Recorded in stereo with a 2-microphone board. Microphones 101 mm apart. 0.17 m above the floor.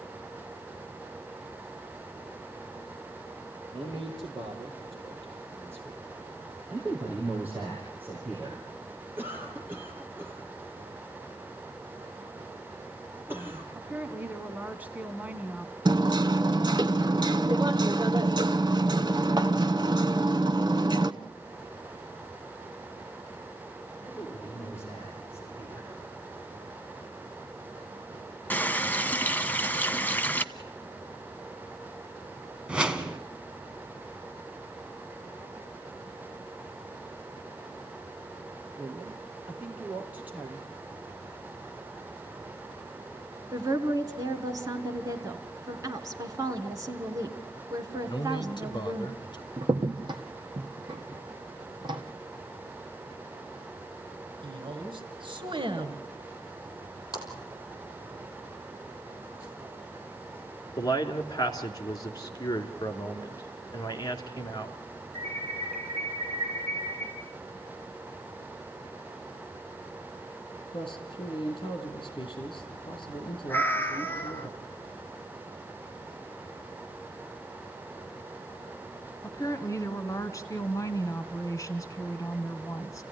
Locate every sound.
3.7 s a man speaking: 40° right (ahead or behind), 4 m; by 6.0 s 25° right (ahead or behind), 3 m
6.7 s a man speaking: 15° right (ahead or behind), 5 m
9.2 s a cough: 20° right (ahead or behind), 5.5 m
13.8 s a woman speaking: 15° right (ahead or behind), 1.1 m
15.8 s hammering: 50° right (ahead or behind), 0.8 m
24.0 s a man speaking: 30° left (ahead or behind), 8.5 m
28.5 s a running tap: 20° left (ahead or behind), 0.7 m
32.7 s a whoosh: 10° right (ahead or behind), 1.5 m
38.8 s a woman speaking: 15° right (ahead or behind), 4.5 m
43.5 s a woman speaking: 35° right (ahead or behind), 1.8 m
48.1 s a man speaking: 50° left (ahead or behind), 1.5 m
49.6 s a crack: 50° right (ahead or behind), 2 m
54.4 s a woman speaking: 55° right (ahead or behind), 2 m
57.1 s a splash: 35° left (ahead or behind), 4 m
60.8 s a man speaking: 40° left (ahead or behind), 2 m
65.1 s an alarm: 5° left (ahead or behind), 4.5 m
70.7 s a man speaking: 50° left (ahead or behind), 5 m
73.5 s a cat meowing: 20° left (ahead or behind), 1.4 m
79.2 s a woman speaking: 35° left (ahead or behind), 1.6 m